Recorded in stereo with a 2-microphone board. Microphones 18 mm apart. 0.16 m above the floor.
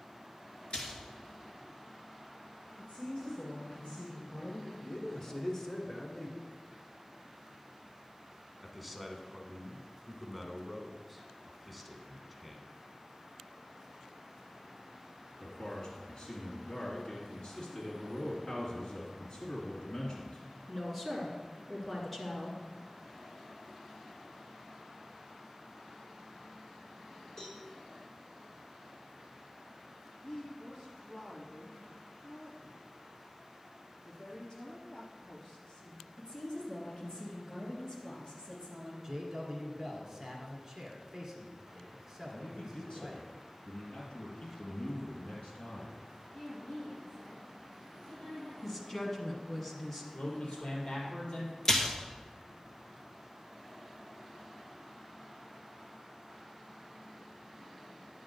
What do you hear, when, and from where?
0.7 s a splash: 55° left (ahead or behind), 1.9 m
2.8 s a woman speaking: 55° left (ahead or behind), 2.5 m
4.8 s a man speaking: 30° left (ahead or behind), 1.4 m
8.6 s a man speaking: centre (ahead or behind), 1.0 m
15.4 s a man speaking: 40° left (ahead or behind), 1.7 m
20.7 s a woman speaking: 5° left (ahead or behind), 2 m
27.4 s a cowbell: 30° left (ahead or behind), 4.5 m
30.2 s a woman speaking: 40° left (ahead or behind), 3 m
36.2 s a woman speaking: 40° left (ahead or behind), 3.5 m
39.0 s a man speaking: 20° right (ahead or behind), 2.0 m
42.3 s a man speaking: 65° left (ahead or behind), 3 m
46.3 s a woman speaking: 55° left (ahead or behind), 4 m
48.6 s a woman speaking: 10° left (ahead or behind), 1.0 m
50.1 s a man speaking: 50° left (ahead or behind), 4 m
51.6 s a splash: 20° left (ahead or behind), 1.2 m